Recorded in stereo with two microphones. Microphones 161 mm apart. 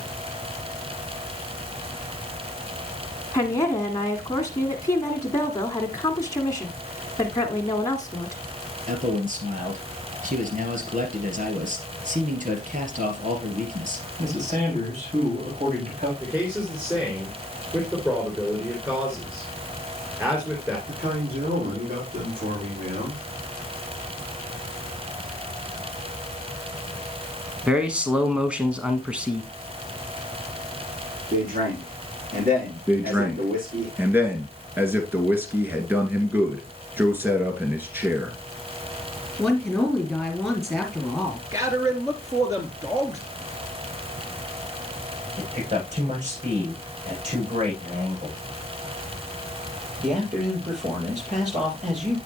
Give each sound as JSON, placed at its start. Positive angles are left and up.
{"t": 3.3, "sound": "a woman speaking", "side_deg": 20, "distance_m": 1.1}
{"t": 8.9, "sound": "a man speaking", "side_deg": -50, "distance_m": 2.5}
{"t": 14.2, "sound": "a man speaking", "side_deg": -50, "distance_m": 7.5}
{"t": 16.2, "sound": "a man speaking", "side_deg": -10, "distance_m": 3.0}
{"t": 20.9, "sound": "a man speaking", "side_deg": -50, "distance_m": 6.0}
{"t": 27.7, "sound": "a man speaking", "side_deg": -5, "distance_m": 1.1}
{"t": 31.3, "sound": "a man speaking", "side_deg": -65, "distance_m": 6.5}
{"t": 32.9, "sound": "a man speaking", "side_deg": -10, "distance_m": 2.0}
{"t": 39.4, "sound": "a woman speaking", "side_deg": 0, "distance_m": 3.0}
{"t": 41.5, "sound": "a man speaking", "side_deg": -20, "distance_m": 2.0}
{"t": 45.4, "sound": "a man speaking", "side_deg": -50, "distance_m": 7.0}
{"t": 50.0, "sound": "a man speaking", "side_deg": -50, "distance_m": 5.0}